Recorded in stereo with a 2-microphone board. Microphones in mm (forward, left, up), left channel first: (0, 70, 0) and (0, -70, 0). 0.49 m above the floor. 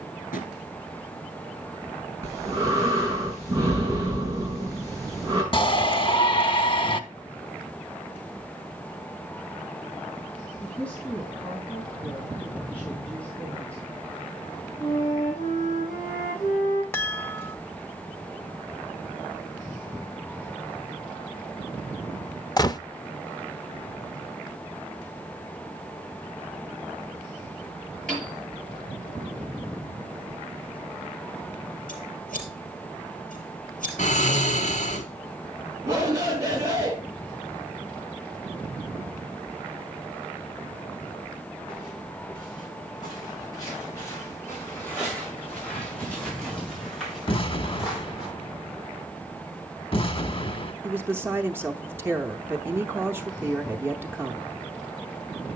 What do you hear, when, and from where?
0.3 s a drawer: 85° left, 1.9 m
2.2 s breathing: 20° right (ahead or behind), 5.5 m
5.5 s a shout: 40° left (ahead or behind), 0.9 m
10.6 s a woman speaking: 10° left (ahead or behind), 3 m
14.8 s a flute: 20° left (ahead or behind), 7 m
16.9 s a chime: 15° left (ahead or behind), 0.8 m
22.6 s a gunshot: 30° left (ahead or behind), 0.5 m
28.1 s a piano: 5° left (ahead or behind), 6.5 m
31.9 s scissors: 70° left (ahead or behind), 5.5 m
34.0 s snoring: 55° left (ahead or behind), 1.6 m
35.8 s a shout: 20° right (ahead or behind), 7 m
41.7 s footsteps: 40° left (ahead or behind), 4.5 m; by 48.3 s 5° right (ahead or behind), 6 m
47.3 s an explosion: 40° left (ahead or behind), 1.0 m
50.8 s a woman speaking: 15° right (ahead or behind), 0.7 m